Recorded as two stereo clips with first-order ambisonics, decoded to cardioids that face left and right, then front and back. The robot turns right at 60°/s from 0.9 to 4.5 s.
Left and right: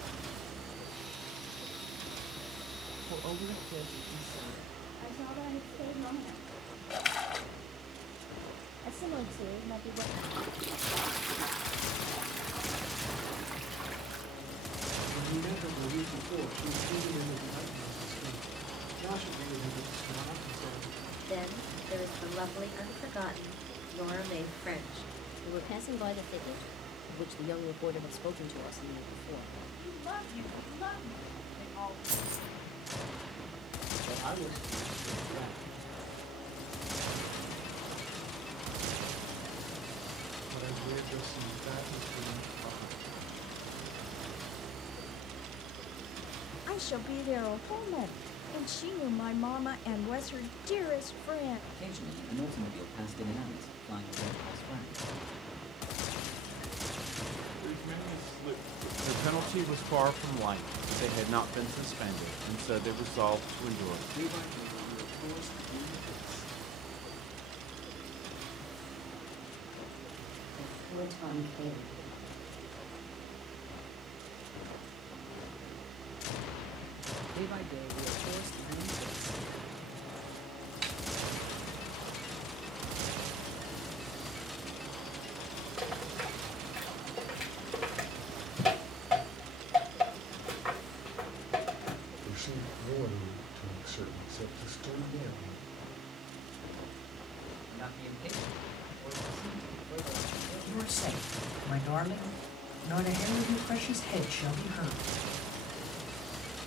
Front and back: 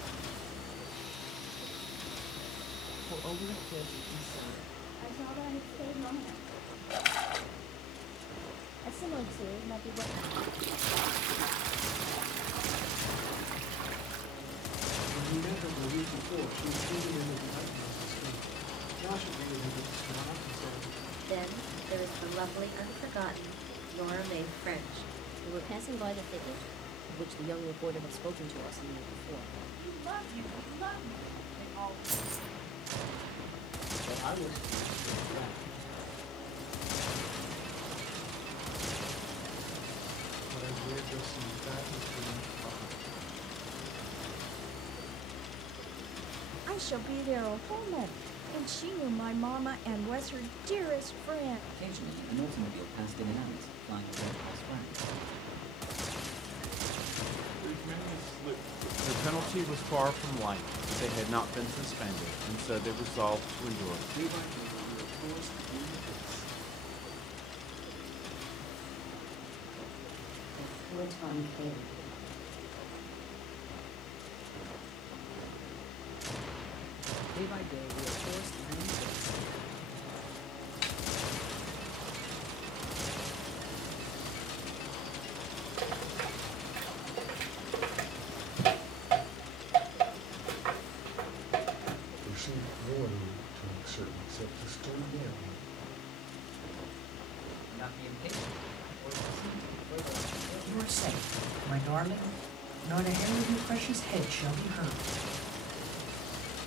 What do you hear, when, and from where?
3.1 s a woman speaking: 95° right, 1.2 m; by 4.7 s 5° right, 1.2 m
5.0 s a woman speaking: 55° right, 4 m
6.9 s a splash: 25° left, 1.9 m
8.8 s a woman speaking: 60° right, 0.8 m
10.1 s a toilet flushing: 170° right, 1.2 m
15.1 s a man speaking: 35° right, 3.5 m
21.3 s a woman speaking: 175° right, 3 m
25.4 s a woman speaking: 115° left, 1.1 m
29.8 s a woman speaking: 145° left, 4.5 m
32.1 s keys jangling: 110° right, 3 m
34.1 s a man speaking: 20° right, 5.5 m
40.5 s a man speaking: 90° right, 1.7 m
46.7 s a woman speaking: 130° left, 1.1 m
51.7 s a man speaking: 175° right, 2.5 m
57.6 s a man speaking: 130° right, 5 m
59.0 s a woman speaking: 95° right, 1.1 m
64.1 s a man speaking: 160° right, 6.5 m
70.6 s a woman speaking: 65° right, 7.5 m
77.3 s a man speaking: 65° right, 1.4 m
80.8 s a snare drum: 35° right, 4 m
85.8 s a rattle: 170° right, 6 m
92.2 s a man speaking: 130° right, 5.5 m
97.7 s a man speaking: 20° right, 6 m
100.7 s a man speaking: 135° left, 3.5 m